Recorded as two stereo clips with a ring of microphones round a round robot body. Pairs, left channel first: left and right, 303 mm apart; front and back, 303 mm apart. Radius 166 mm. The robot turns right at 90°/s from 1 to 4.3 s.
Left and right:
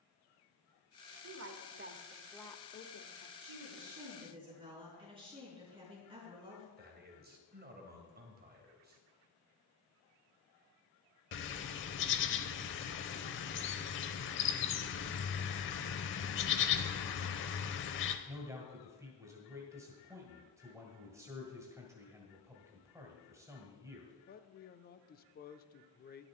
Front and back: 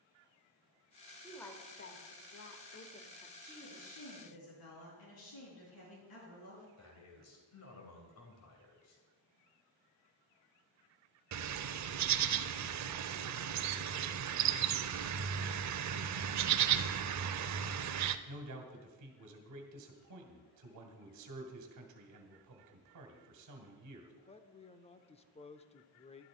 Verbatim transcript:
He liked best a flat, open She country. is ashamed of Isabella, and ashamed of having ever loved That her. is, not among umpires. No doubt the defeat was a great disappointment to one who had served his country and the Republican Party for so many years. But we are not disposed to grade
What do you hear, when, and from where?
1.2 s a woman speaking: 100° right, 1.5 m; by 3.3 s 85° left, 1.5 m
3.4 s a woman speaking: 100° right, 6 m; by 6.7 s 15° right, 6 m
6.8 s a man speaking: 35° right, 3 m
11.3 s a bird: 145° left, 0.7 m
18.3 s a man speaking: 170° right, 1.7 m
24.3 s a man speaking: 55° left, 0.8 m